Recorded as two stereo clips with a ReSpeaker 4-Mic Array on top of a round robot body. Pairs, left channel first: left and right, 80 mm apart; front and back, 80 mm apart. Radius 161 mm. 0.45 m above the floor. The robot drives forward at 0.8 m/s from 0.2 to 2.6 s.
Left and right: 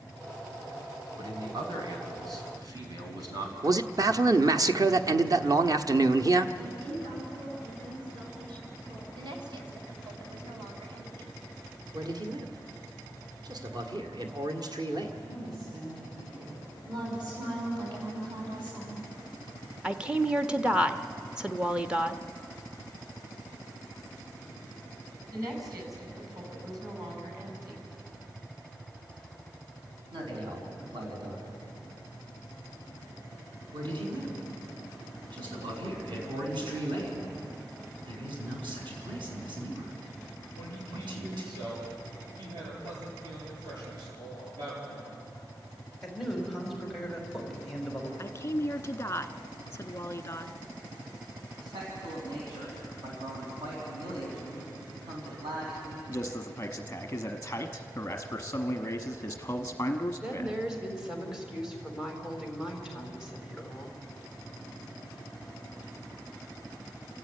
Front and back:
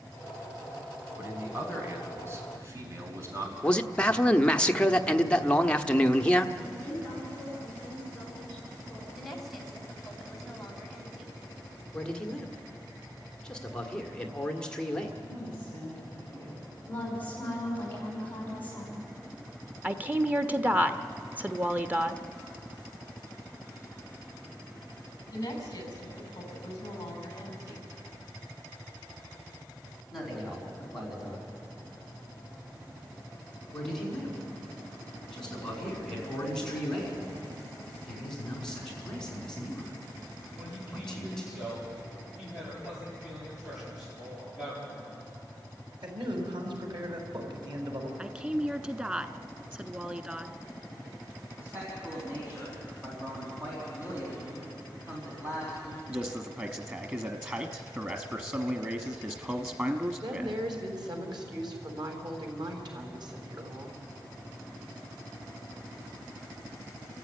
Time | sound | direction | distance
1.2 | a man speaking | 115° right | 4 m
3.6 | a man speaking | 75° right | 1.1 m
6.6 | a woman speaking | 70° right | 7 m
9.2 | a woman speaking | 90° right | 3.5 m
11.9 | a man speaking | 75° right | 1.9 m
15.2 | a woman speaking | 70° right | 9 m
16.9 | a woman speaking | 65° right | 5.5 m
19.8 | a woman speaking | 145° right | 1.1 m
25.3 | a woman speaking | 50° right | 5.5 m
30.1 | a man speaking | 90° right | 5.5 m
33.7 | a man speaking | 80° right | 5.5 m
40.5 | a man speaking | 95° right | 10 m
46.0 | a man speaking | straight behind | 3.5 m
48.2 | a woman speaking | 120° left | 1.3 m
51.6 | a man speaking | 115° right | 4 m
56.1 | a man speaking | 135° left | 1.3 m
60.2 | a woman speaking | 170° right | 4 m